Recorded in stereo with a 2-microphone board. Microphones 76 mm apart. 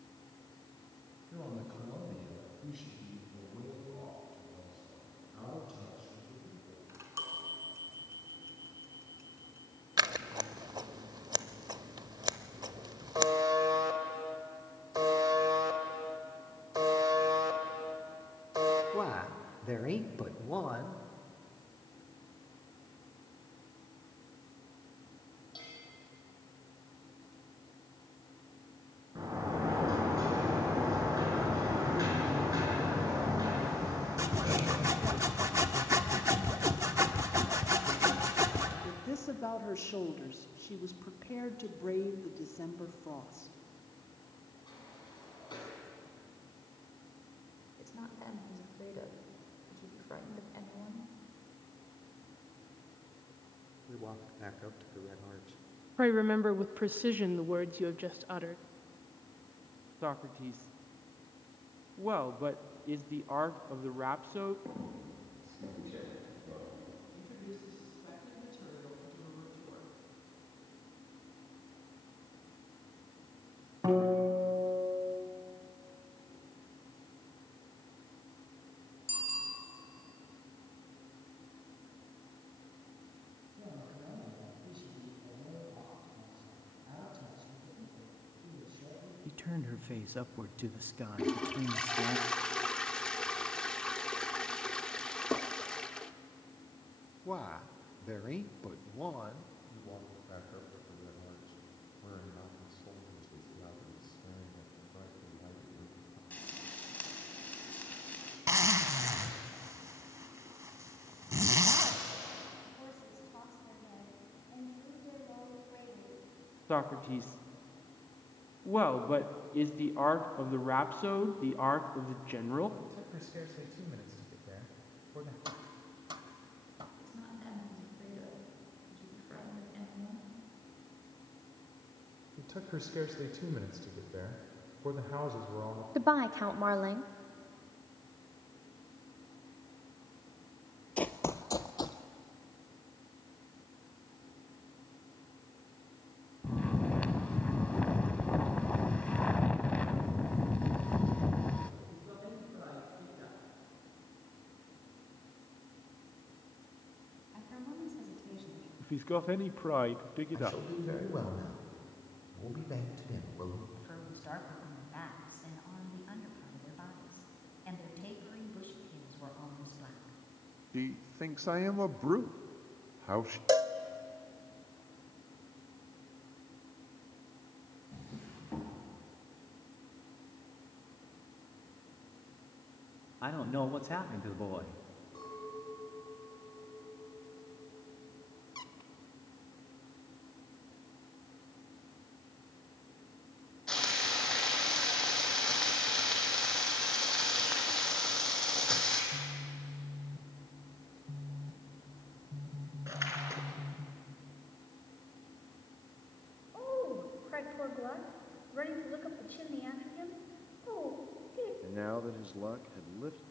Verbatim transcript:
From the Columbia, we should be way off to one side, out of touch with the people. Why, there ain't but one. With this about her shoulders, she was prepared to brave the December frost. It's not them he's afraid of. Would he be frightened of anyone? We walked back up to the Red Arch. Pray remember with precision the words you have just uttered. Socrates. Well, but is the arc of the rhapsode? Introduce the suspected material into a retort. He turned her face upward to the sky between the stars. Why, there ain't but one. We walked back up to the Red Arch, where a mountain soldiers was gathered, staring at the brightly lighted rooftop. Horses tossed their head and drew their loads bravely. Socrates. Well, but is the arc of the rhapsode the arc of the general? It took her scarcely two minutes to get there. For now. It's not them he's afraid of. Would you be frightened of anyone? It took her scarcely two minutes to get there, for the houses were all... Goodbye, Count Marling. If he's got any pride, dig it up. I shall do very well now. We'll be back to dinner, will we? Curly darker on their backs and on the underpart of their bodies, and their tapering bushy tails were almost black. She thinks I am a brute. How she... I don't know what's happening to the boy. Ready to look up the chimney after him? Oh, good. And now that his luck had lifted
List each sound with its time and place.
1.3 s a man speaking: centre (ahead or behind), 4 m; by 6.8 s 10° right (ahead or behind), 10 m
6.9 s a chime: 40° right (ahead or behind), 2.5 m
10.0 s scissors: 60° right (ahead or behind), 0.6 m
13.2 s a buzzer: 55° right (ahead or behind), 2.5 m
18.9 s a man speaking: 15° left (ahead or behind), 1.7 m
25.6 s a bell: 85° left, 7 m
29.1 s a sliding door: 50° right (ahead or behind), 8 m
34.2 s sawing: 40° right (ahead or behind), 1.2 m
38.8 s a woman speaking: 40° left (ahead or behind), 1.5 m
44.7 s a sliding door: 75° left (ahead or behind), 7 m
47.8 s a woman speaking: 45° left (ahead or behind), 2.5 m
53.9 s a man speaking: 5° right (ahead or behind), 1.7 m
56.0 s a woman speaking: 25° right (ahead or behind), 0.6 m
60.0 s a man speaking: 30° right (ahead or behind), 0.6 m
64.7 s a squeak: 40° right (ahead or behind), 6.5 m
67.1 s a woman speaking: 80° left, 7.5 m
73.8 s a guitar: 50° right (ahead or behind), 5.5 m
79.1 s a bicycle bell: 35° left (ahead or behind), 8 m
83.6 s a man speaking: 85° right, 8.5 m
89.2 s a man speaking: 25° right (ahead or behind), 0.7 m
91.2 s a toilet flushing: 10° left (ahead or behind), 0.9 m
97.2 s a man speaking: 15° left (ahead or behind), 1.0 m
99.7 s a man speaking: 75° left (ahead or behind), 3.5 m
106.3 s frying: 20° left (ahead or behind), 3 m
108.5 s a zipper: 40° right (ahead or behind), 1.5 m
112.6 s a woman speaking: 40° left (ahead or behind), 5.5 m
116.7 s a man speaking: 25° left (ahead or behind), 1.1 m
122.8 s a man speaking: 45° right (ahead or behind), 2.5 m
125.5 s tapping: 85° right, 1.4 m
127.0 s a woman speaking: 10° left (ahead or behind), 8 m
132.4 s a man speaking: 55° right (ahead or behind), 1.8 m
135.9 s a woman speaking: 50° right (ahead or behind), 0.9 m
141.0 s running footsteps: 15° left (ahead or behind), 0.8 m; by 142.0 s 65° left (ahead or behind), 1.3 m
146.4 s snoring: 15° left (ahead or behind), 0.8 m
151.8 s a man speaking: 45° right (ahead or behind), 9.5 m
157.3 s a woman speaking: 5° right (ahead or behind), 4.5 m
158.8 s a man speaking: 30° left (ahead or behind), 0.7 m
160.3 s a man speaking: 45° left (ahead or behind), 3 m
163.8 s a woman speaking: 25° left (ahead or behind), 3.5 m
170.7 s a man speaking: 35° right (ahead or behind), 0.7 m
173.5 s a cowbell: 55° right (ahead or behind), 0.8 m
177.9 s a drawer: 25° left (ahead or behind), 6.5 m
183.2 s a man speaking: 35° left (ahead or behind), 1.4 m
185.2 s a clink: 80° left, 5 m
188.6 s a squeak: 60° left (ahead or behind), 0.7 m
193.7 s frying: 10° left (ahead or behind), 4 m
199.1 s a phone buzzing: 80° right, 2.5 m
202.9 s a splash: 40° right (ahead or behind), 3 m
206.5 s a woman speaking: 25° left (ahead or behind), 3 m
211.6 s a man speaking: 15° right (ahead or behind), 0.7 m